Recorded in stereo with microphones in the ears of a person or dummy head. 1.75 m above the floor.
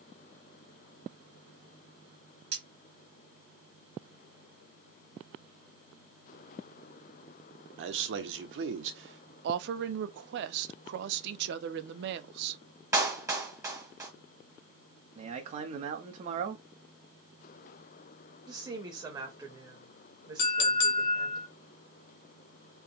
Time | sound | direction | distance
2.5 | cutlery clinking | 35° right (ahead or behind) | 1.8 m
7.8 | a man speaking | 70° right (ahead or behind) | 0.8 m
9.4 | a woman speaking | 65° right (ahead or behind) | 0.5 m
12.9 | a clap | 20° right (ahead or behind) | 1.3 m
15.2 | a man speaking | 45° right (ahead or behind) | 1.0 m
18.5 | a woman speaking | 25° right (ahead or behind) | 1.1 m
20.4 | a clink | 55° left (ahead or behind) | 1.2 m